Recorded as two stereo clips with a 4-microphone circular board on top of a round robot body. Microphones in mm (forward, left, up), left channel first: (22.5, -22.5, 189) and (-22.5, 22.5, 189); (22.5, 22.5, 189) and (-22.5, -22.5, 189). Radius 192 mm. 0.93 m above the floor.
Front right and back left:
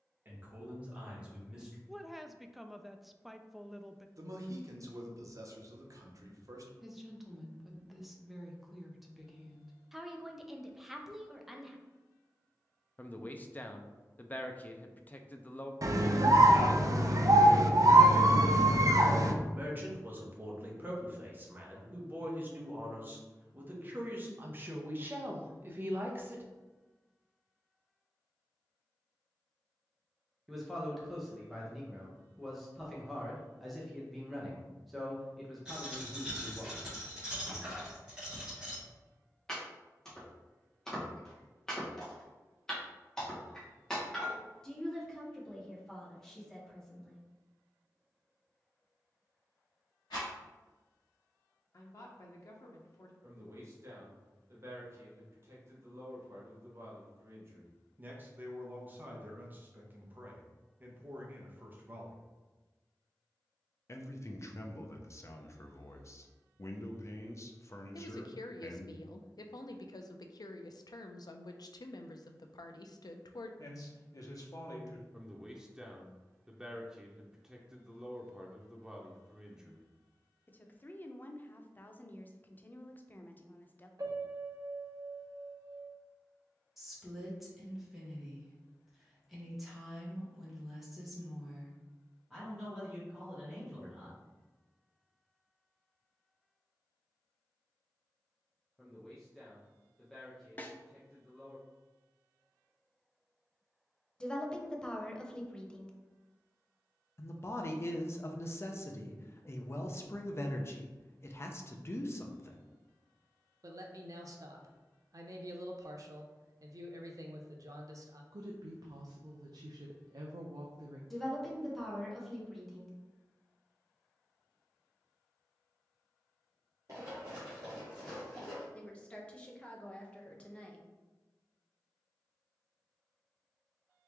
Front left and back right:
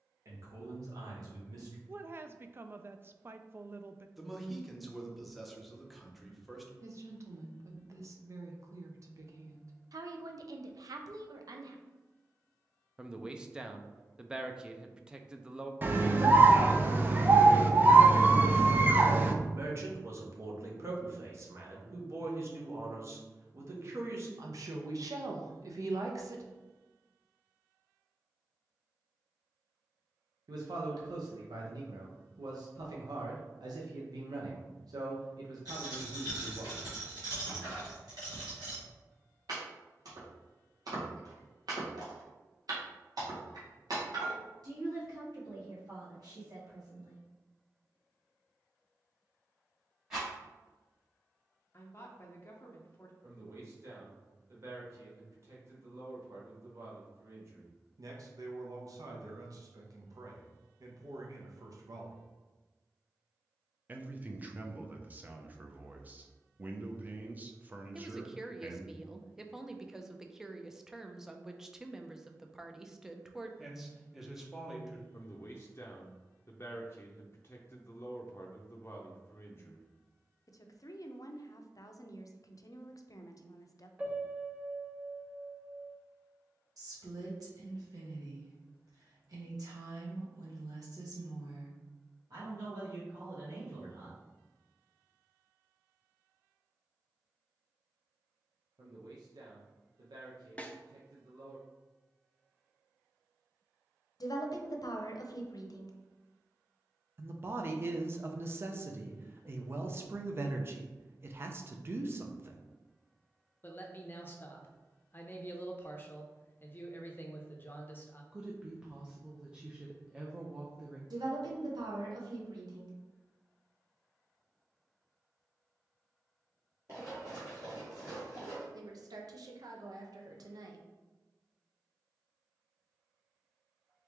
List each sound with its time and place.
0.2 s a man speaking: 170° right, 1.7 m; by 1.8 s 145° right, 2 m
1.9 s a woman speaking: 140° right, 0.5 m
4.2 s a man speaking: 135° left, 1.0 m
6.8 s a woman speaking: 140° right, 1.0 m
9.9 s a woman speaking: 140° right, 0.7 m
13.0 s a man speaking: 75° right, 0.7 m
15.8 s a scream: 165° left, 0.7 m
19.4 s a man speaking: 170° right, 1.2 m
24.4 s a woman speaking: 165° right, 0.8 m
30.5 s a man speaking: 135° right, 0.8 m
35.6 s a dropped coin: 150° right, 1.5 m
39.5 s chopping: 125° right, 1.7 m
44.6 s a woman speaking: 130° right, 1.9 m
50.1 s a rattle: 60° right, 1.0 m
51.7 s a woman speaking: 10° right, 0.6 m
53.2 s a man speaking: straight behind, 1.4 m
58.0 s a man speaking: 165° right, 0.9 m
63.9 s a man speaking: 75° right, 0.8 m
67.9 s a woman speaking: 55° right, 0.5 m
73.6 s a man speaking: 50° right, 1.2 m
75.1 s a man speaking: 60° left, 0.7 m
80.5 s a woman speaking: 15° left, 0.5 m
84.0 s a piano: 155° left, 0.9 m
86.8 s a woman speaking: 135° right, 1.9 m
92.3 s a man speaking: 140° right, 1.8 m
98.8 s a man speaking: 130° right, 0.7 m
100.6 s a snare drum: 5° right, 0.8 m
104.2 s a woman speaking: 30° left, 0.7 m
107.2 s a man speaking: 90° right, 0.7 m
113.6 s a man speaking: 105° left, 0.7 m
118.3 s a woman speaking: 150° left, 0.5 m
121.1 s a woman speaking: 135° right, 1.2 m
126.9 s running footsteps: 175° left, 1.3 m; by 128.6 s 75° right, 1.0 m
128.7 s a woman speaking: 120° right, 0.7 m